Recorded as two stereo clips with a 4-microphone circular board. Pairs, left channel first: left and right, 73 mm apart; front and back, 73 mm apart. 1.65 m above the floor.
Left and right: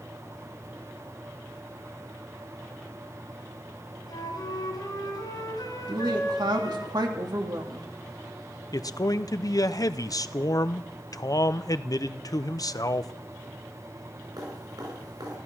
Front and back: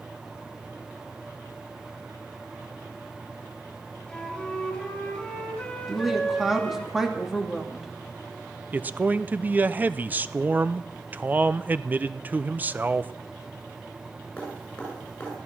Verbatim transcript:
Julia Cloud was quite overwhelmed. It's going to be a heavy storm, Tom admitted to himself.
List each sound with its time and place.
4.1 s a flute: 80° left, 3.5 m
5.9 s a woman speaking: 95° right, 2.5 m
8.7 s a man speaking: 115° left, 0.7 m
14.4 s dripping: 70° right, 8 m